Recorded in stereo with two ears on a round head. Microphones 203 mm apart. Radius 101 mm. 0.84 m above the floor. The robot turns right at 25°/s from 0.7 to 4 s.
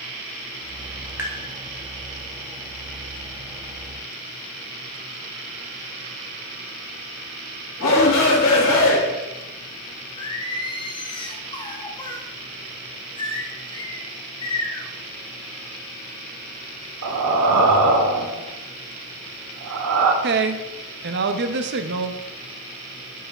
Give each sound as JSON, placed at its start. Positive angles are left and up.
{"t": 1.2, "sound": "tapping", "side_deg": -10, "distance_m": 1.0}
{"t": 7.8, "sound": "a shout", "side_deg": 65, "distance_m": 2.5}
{"t": 10.2, "sound": "singing", "side_deg": 20, "distance_m": 0.9}
{"t": 17.0, "sound": "breathing", "side_deg": -75, "distance_m": 0.9}
{"t": 20.2, "sound": "a woman speaking", "side_deg": -50, "distance_m": 0.6}